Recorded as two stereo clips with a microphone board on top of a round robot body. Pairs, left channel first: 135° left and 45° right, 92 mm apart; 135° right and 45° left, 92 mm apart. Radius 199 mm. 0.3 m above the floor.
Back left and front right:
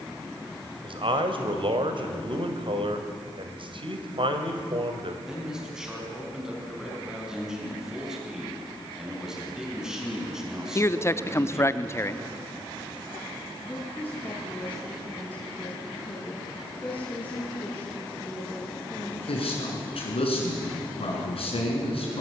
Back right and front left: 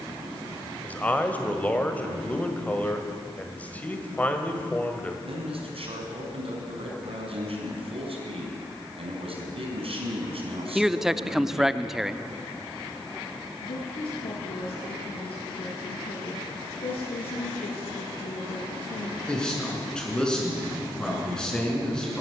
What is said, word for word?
His eyes were large and blue in color, and his teeth finely formed of... Then Mister Sharp opened up the reptile's engine full speed, and it was a big machine which now... Here the text becomes fragmentary. They stopped to listen while Hussein and his father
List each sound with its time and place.
0.8 s a man speaking: 60° right, 2.5 m
5.2 s a man speaking: 40° left, 5 m
10.8 s a man speaking: 125° left, 1.0 m
13.6 s a woman speaking: 150° right, 7 m
19.3 s a man speaking: 145° left, 6 m